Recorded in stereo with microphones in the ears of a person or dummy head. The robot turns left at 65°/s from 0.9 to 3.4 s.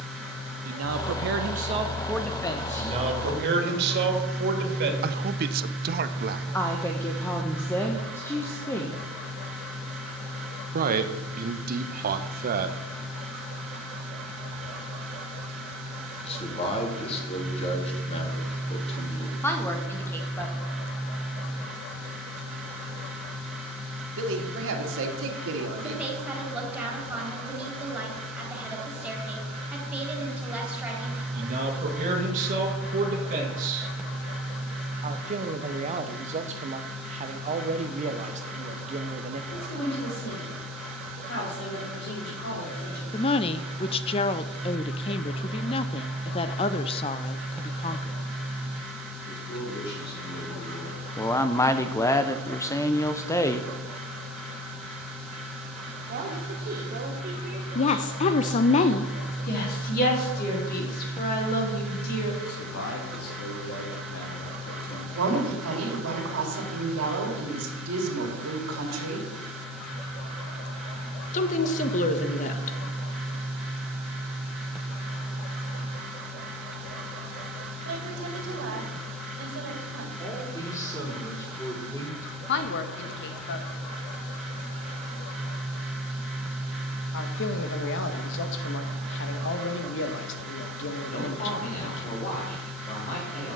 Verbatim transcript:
He now prepared himself for defense. He now prepared himself for defense. I hope it's a dark black. I beg your pardon, sir. Did you sleep? Fry it in deep hot fat. Survived the Slim Judge Maverick for two years. Fine work, indicate button. Billy, for heaven's sake, take video. The face that had looked down upon him beneath the lights at the head of the staircase had faded into less striking. He now prepared himself for defense. Our feeling of unreality results from our having already realized that we are dealing with enigma. Let's go into the scene. House that would have received all attention. The money which Gerald owed to Cambridge would be nothing if that other side could be conquered. Well, I'm mighty glad if you're saying you'll stay. Well, it's the key. Will it be for your feet? Yes, ever so many. Yes, yes, dear beast, for I love you dearly. Survived the Slim Judge Maverick for two years. Won't it be funny if we run across something yellow in this dismal blue country? Something simpler than that. They pretended to laugh and said it was funny. All these sentiments were linked. Fine work, indicates button. Our feeling of unreality results from our having already realized that we are dealing with enigma. Don't follow me now to a watch, or I might nail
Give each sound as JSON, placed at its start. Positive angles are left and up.
{"t": 0.7, "sound": "a man speaking", "azimuth_deg": -100, "distance_m": 0.7}
{"t": 2.7, "sound": "a man speaking", "azimuth_deg": -20, "distance_m": 2.0}
{"t": 5.0, "sound": "a man speaking", "side_deg": -45, "distance_m": 0.6}
{"t": 6.5, "sound": "a woman speaking", "side_deg": 15, "distance_m": 1.0}
{"t": 10.7, "sound": "a man speaking", "side_deg": -40, "distance_m": 0.9}
{"t": 16.2, "sound": "a man speaking", "side_deg": 30, "distance_m": 2.5}
{"t": 19.4, "sound": "a woman speaking", "side_deg": 15, "distance_m": 1.8}
{"t": 24.2, "sound": "a man speaking", "side_deg": -80, "distance_m": 2.0}
{"t": 25.8, "sound": "a woman speaking", "side_deg": -10, "distance_m": 3.5}
{"t": 31.3, "sound": "a man speaking", "side_deg": -45, "distance_m": 1.8}
{"t": 35.0, "sound": "a man speaking", "side_deg": -25, "distance_m": 0.7}
{"t": 39.5, "sound": "a woman speaking", "side_deg": 65, "distance_m": 3.5}
{"t": 43.1, "sound": "a woman speaking", "side_deg": 25, "distance_m": 0.5}
{"t": 49.2, "sound": "a man speaking", "side_deg": 55, "distance_m": 4.5}
{"t": 51.2, "sound": "a man speaking", "side_deg": 20, "distance_m": 0.7}
{"t": 56.1, "sound": "a woman speaking", "side_deg": -40, "distance_m": 1.3}
{"t": 57.8, "sound": "a woman speaking", "side_deg": 40, "distance_m": 0.5}
{"t": 59.5, "sound": "a woman speaking", "side_deg": 50, "distance_m": 3.5}
{"t": 62.4, "sound": "a man speaking", "side_deg": 85, "distance_m": 2.5}
{"t": 65.2, "sound": "a woman speaking", "side_deg": -70, "distance_m": 2.5}
{"t": 71.3, "sound": "a woman speaking", "side_deg": 40, "distance_m": 1.3}
{"t": 77.8, "sound": "a woman speaking", "side_deg": -65, "distance_m": 3.0}
{"t": 80.2, "sound": "a man speaking", "side_deg": 10, "distance_m": 3.5}
{"t": 82.5, "sound": "a woman speaking", "side_deg": 65, "distance_m": 1.0}
{"t": 87.1, "sound": "a man speaking", "side_deg": 70, "distance_m": 1.1}
{"t": 91.1, "sound": "a man speaking", "side_deg": 45, "distance_m": 4.5}